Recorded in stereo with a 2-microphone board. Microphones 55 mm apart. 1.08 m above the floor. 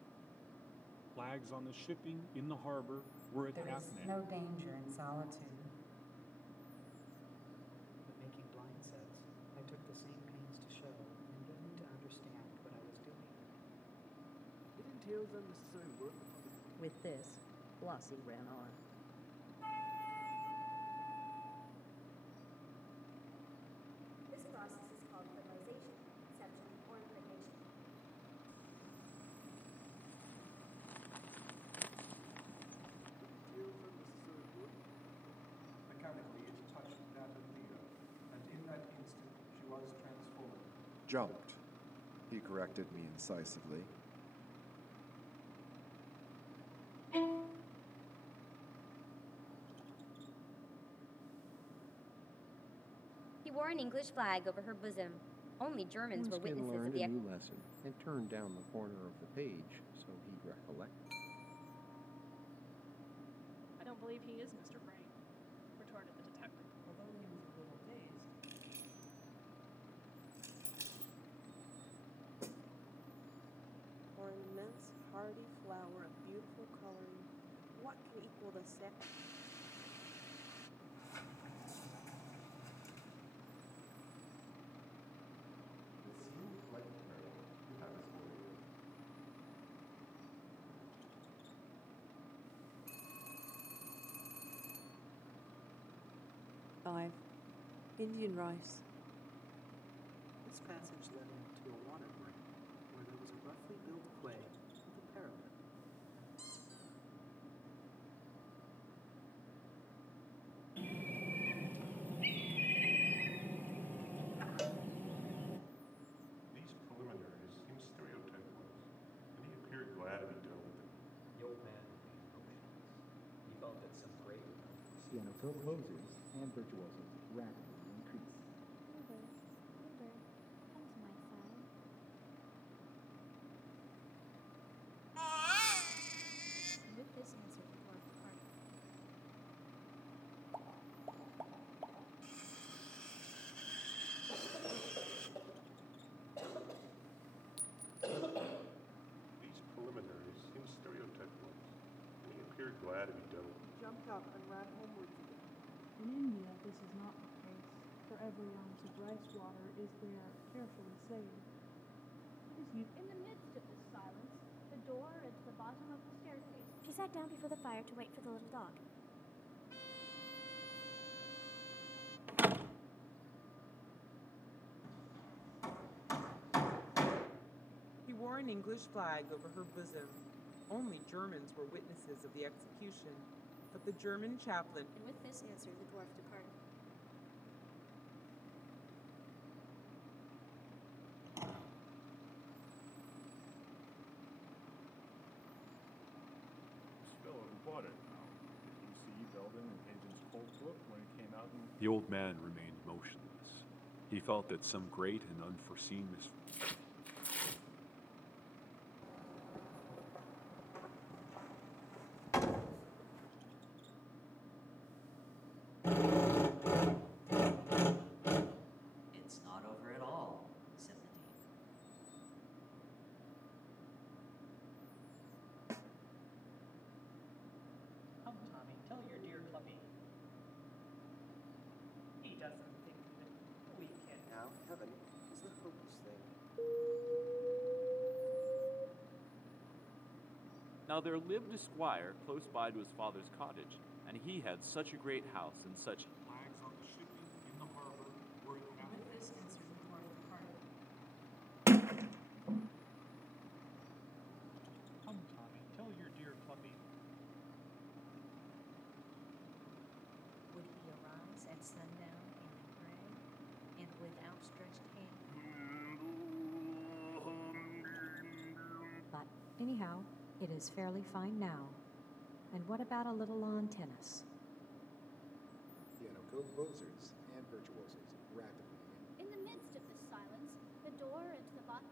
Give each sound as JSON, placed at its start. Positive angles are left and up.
{"t": 1.2, "sound": "a man speaking", "side_deg": 10, "distance_m": 0.5}
{"t": 3.5, "sound": "a woman speaking", "side_deg": -45, "distance_m": 6.0}
{"t": 8.1, "sound": "a man speaking", "side_deg": 25, "distance_m": 5.0}
{"t": 14.8, "sound": "a man speaking", "side_deg": -15, "distance_m": 1.3}
{"t": 16.8, "sound": "a woman speaking", "side_deg": 60, "distance_m": 0.7}
{"t": 19.6, "sound": "a flute", "side_deg": 40, "distance_m": 1.0}
{"t": 24.3, "sound": "a woman speaking", "side_deg": -40, "distance_m": 5.5}
{"t": 28.5, "sound": "crumpling", "side_deg": 30, "distance_m": 0.7}
{"t": 33.2, "sound": "a man speaking", "side_deg": 60, "distance_m": 2.5}
{"t": 35.9, "sound": "a man speaking", "side_deg": 70, "distance_m": 9.0}
{"t": 41.1, "sound": "a man speaking", "side_deg": -50, "distance_m": 0.9}
{"t": 47.1, "sound": "a violin", "side_deg": 30, "distance_m": 2.0}
{"t": 53.5, "sound": "a woman speaking", "side_deg": 15, "distance_m": 1.0}
{"t": 56.1, "sound": "a man speaking", "side_deg": -35, "distance_m": 0.7}
{"t": 61.1, "sound": "a bell", "side_deg": -5, "distance_m": 1.9}
{"t": 63.8, "sound": "a woman speaking", "side_deg": -25, "distance_m": 2.0}
{"t": 66.8, "sound": "a woman speaking", "side_deg": 45, "distance_m": 5.5}
{"t": 68.4, "sound": "keys jangling", "side_deg": -50, "distance_m": 6.0}
{"t": 70.7, "sound": "keys jangling", "side_deg": 40, "distance_m": 1.6}
{"t": 72.4, "sound": "a snare drum", "side_deg": -55, "distance_m": 1.7}
{"t": 74.2, "sound": "a woman speaking", "side_deg": -50, "distance_m": 1.2}
{"t": 79.0, "sound": "a hiss", "side_deg": 60, "distance_m": 1.2}
{"t": 80.8, "sound": "a sliding door", "side_deg": 70, "distance_m": 2.0}
{"t": 86.0, "sound": "a man speaking", "side_deg": 65, "distance_m": 8.0}
{"t": 92.9, "sound": "a phone ringing", "side_deg": 85, "distance_m": 4.5}
{"t": 96.8, "sound": "a woman speaking", "side_deg": -50, "distance_m": 0.9}
{"t": 100.5, "sound": "a man speaking", "side_deg": -35, "distance_m": 3.0}
{"t": 106.4, "sound": "a squeak", "side_deg": 60, "distance_m": 8.0}
{"t": 110.8, "sound": "a bird", "side_deg": 30, "distance_m": 4.5}
{"t": 114.6, "sound": "a cowbell", "side_deg": -5, "distance_m": 0.6}
{"t": 116.5, "sound": "a man speaking", "side_deg": 15, "distance_m": 8.0}
{"t": 121.4, "sound": "a man speaking", "side_deg": 65, "distance_m": 5.0}
{"t": 125.1, "sound": "a man speaking", "side_deg": 35, "distance_m": 1.6}
{"t": 128.9, "sound": "a woman speaking", "side_deg": -5, "distance_m": 1.1}
{"t": 135.2, "sound": "a baby crying", "side_deg": 15, "distance_m": 2.5}
{"t": 136.9, "sound": "a woman speaking", "side_deg": 80, "distance_m": 1.6}
{"t": 140.5, "sound": "a pop", "side_deg": -30, "distance_m": 4.0}
{"t": 142.2, "sound": "cutlery clinking", "side_deg": 15, "distance_m": 3.5}
{"t": 144.3, "sound": "a cough", "side_deg": 65, "distance_m": 6.0}
{"t": 147.6, "sound": "a clink", "side_deg": 0, "distance_m": 0.6}
{"t": 149.4, "sound": "a man speaking", "side_deg": -25, "distance_m": 4.0}
{"t": 153.6, "sound": "a woman speaking", "side_deg": 55, "distance_m": 2.0}
{"t": 156.0, "sound": "a woman speaking", "side_deg": 75, "distance_m": 1.7}
{"t": 162.9, "sound": "a woman speaking", "side_deg": 25, "distance_m": 1.7}
{"t": 166.8, "sound": "a woman speaking", "side_deg": 40, "distance_m": 0.8}
{"t": 169.7, "sound": "a violin", "side_deg": 65, "distance_m": 1.3}
{"t": 172.3, "sound": "a door slam", "side_deg": -40, "distance_m": 0.8}
{"t": 174.8, "sound": "hammering", "side_deg": 80, "distance_m": 6.0}
{"t": 178.1, "sound": "a woman speaking", "side_deg": 65, "distance_m": 1.0}
{"t": 184.9, "sound": "a woman speaking", "side_deg": 75, "distance_m": 2.5}
{"t": 191.3, "sound": "a door slam", "side_deg": -65, "distance_m": 5.0}
{"t": 197.0, "sound": "a man speaking", "side_deg": 30, "distance_m": 1.8}
{"t": 201.8, "sound": "a man speaking", "side_deg": 40, "distance_m": 0.5}
{"t": 206.5, "sound": "tearing paper", "side_deg": 25, "distance_m": 1.1}
{"t": 209.0, "sound": "footsteps", "side_deg": 10, "distance_m": 3.0}
{"t": 212.3, "sound": "a door slam", "side_deg": 80, "distance_m": 3.0}
{"t": 215.8, "sound": "a drill", "side_deg": 50, "distance_m": 2.0}
{"t": 219.1, "sound": "a man speaking", "side_deg": 5, "distance_m": 9.5}
{"t": 225.7, "sound": "a snare drum", "side_deg": -65, "distance_m": 1.1}
{"t": 228.2, "sound": "a man speaking", "side_deg": -25, "distance_m": 7.5}
{"t": 232.2, "sound": "a woman speaking", "side_deg": 50, "distance_m": 8.0}
{"t": 234.3, "sound": "a man speaking", "side_deg": 75, "distance_m": 2.5}
{"t": 236.6, "sound": "an alarm", "side_deg": 70, "distance_m": 6.0}
{"t": 240.9, "sound": "a man speaking", "side_deg": -30, "distance_m": 0.6}
{"t": 246.3, "sound": "a man speaking", "side_deg": 55, "distance_m": 5.0}
{"t": 248.8, "sound": "a woman speaking", "side_deg": 65, "distance_m": 9.0}
{"t": 251.7, "sound": "a sliding door", "side_deg": -60, "distance_m": 0.5}
{"t": 255.0, "sound": "a man speaking", "side_deg": 25, "distance_m": 1.5}
{"t": 260.5, "sound": "a woman speaking", "side_deg": 0, "distance_m": 4.0}
{"t": 265.2, "sound": "singing", "side_deg": 30, "distance_m": 1.1}
{"t": 269.1, "sound": "a woman speaking", "side_deg": 70, "distance_m": 1.2}
{"t": 276.0, "sound": "a man speaking", "side_deg": -10, "distance_m": 2.5}
{"t": 279.2, "sound": "a woman speaking", "side_deg": -40, "distance_m": 2.0}